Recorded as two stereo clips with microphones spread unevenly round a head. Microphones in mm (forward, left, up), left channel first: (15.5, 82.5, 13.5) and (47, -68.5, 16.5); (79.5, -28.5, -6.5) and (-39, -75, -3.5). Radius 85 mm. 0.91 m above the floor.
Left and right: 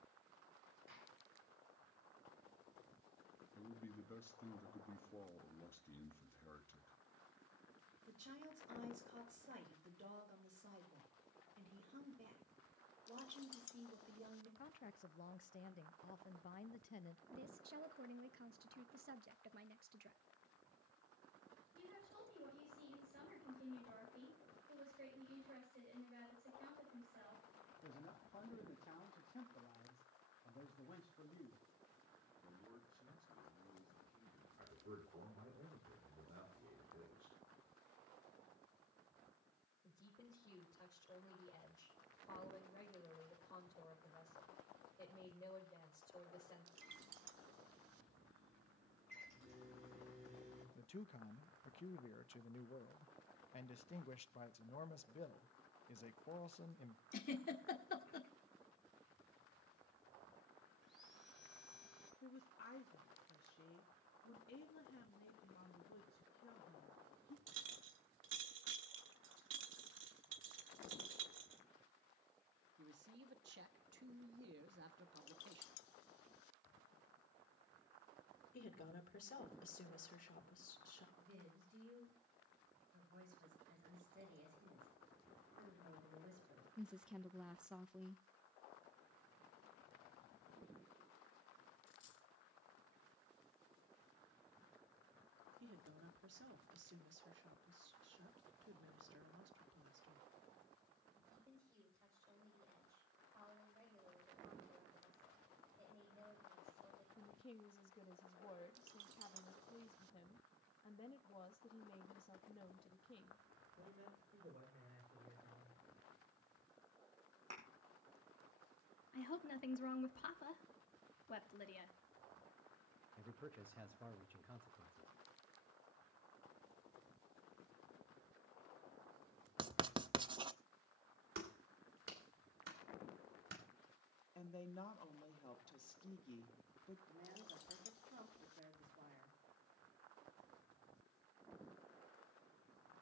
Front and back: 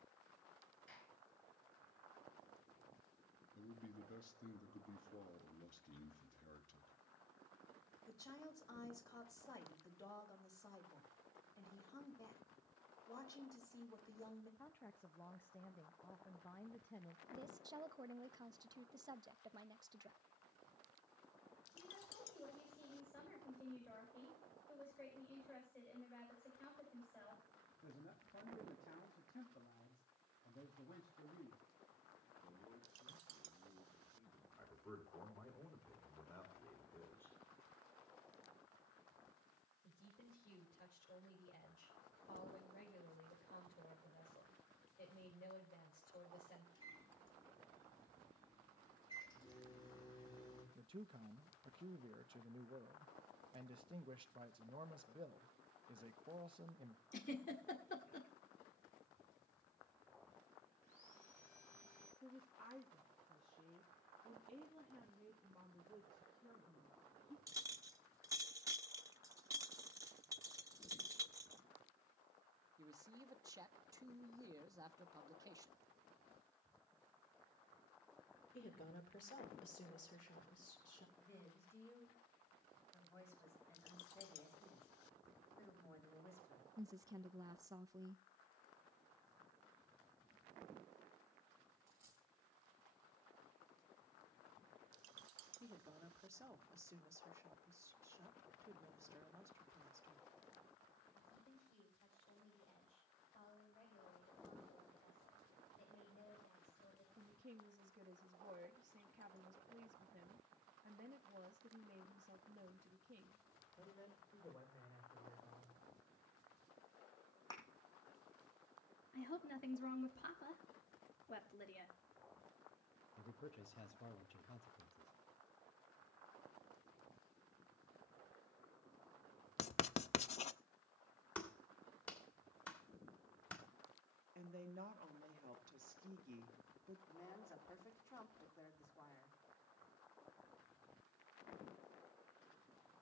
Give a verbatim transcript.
It would be the best thing that could befall a lusty infant heretic. The child's eyes caught sight of the dog on the sidewalk, and he hung back, watching to see what the young man... Contracts of long standing often bind the tenant. This shall accordingly constitute the subject of my next address. You have told me what you've seen this summer, continued Dorothy, who was greatly interested in the rabbit's account of himself. There's enough plunder in the town to tempt the lads, and there's the wench for you. The Lord Chancellor rules the kingdom. I prefer to form my own opinion without the aid of his. The deepened hue touched only the edge, following regularly the contour of the vessel. It made no advance toward the center. The toucan, peculiar to the New World, and distinguished by its enormous bill, is a quarrelsome... Im- It was Isaac, says she. When Abraham laid him on the wood to kill him, he... You receive a check two years after publication. She had gone up herself as soon as her shop was shut. Bibbs, do you? Her voice was as unsteady as his, little more than a whisper. Missus Kendall laughed softly. She had gone up herself as soon as her shop was shut to administer a luster plaster. The deepened hue touched only the edge, following regularly the contour of the vessel. It made no advance toward the... When the king was as good as his word, Saint Kavin was pleased with him, and then it was that he made himself known to the king. Put him in to the white man after we are gone. I hope nothing's wrong with Papa, wept Lydia. Every purchase has far-reaching consequences. And they not only helped Tuskegee, but... The man's a perfect trump, declared the squire.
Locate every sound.
0.9 s a gunshot: 55° right, 9.5 m
3.5 s a man speaking: 30° left, 1.8 m
8.1 s a woman speaking: 40° right, 4.5 m
14.6 s a woman speaking: 95° left, 0.5 m
17.3 s a woman speaking: 100° right, 0.7 m
21.7 s a woman speaking: 50° right, 6 m
27.8 s a man speaking: 55° left, 1.7 m
32.4 s a man speaking: 20° right, 7 m
34.6 s a man speaking: 50° right, 3 m
39.8 s a woman speaking: 35° left, 4.5 m
46.8 s a microwave: 35° right, 6.5 m
50.8 s a man speaking: 145° left, 0.7 m
57.1 s a giggle: 70° left, 1.6 m
60.8 s sawing: 10° left, 7.5 m
62.2 s a woman speaking: 110° left, 1.8 m
67.5 s a clink: 95° right, 1.0 m
72.8 s a man speaking: 95° right, 1.0 m
78.5 s a woman speaking: 70° left, 3.5 m
81.2 s a woman speaking: 50° right, 4.5 m
86.8 s a woman speaking: 160° right, 0.8 m
91.9 s a dropped coin: 125° left, 2.0 m
95.6 s a woman speaking: 90° right, 1.4 m
101.2 s a woman speaking: 10° right, 5 m
107.2 s a woman speaking: 160° left, 1.1 m
113.8 s a man speaking: 40° right, 4 m
117.5 s a thud: 40° right, 3.5 m
119.1 s a woman speaking: 65° left, 1.5 m
123.2 s a man speaking: straight ahead, 0.9 m
129.6 s writing: 20° right, 0.5 m
131.3 s a clap: 60° right, 3 m
134.3 s a woman speaking: 165° left, 1.3 m
137.1 s a man speaking: 45° right, 3 m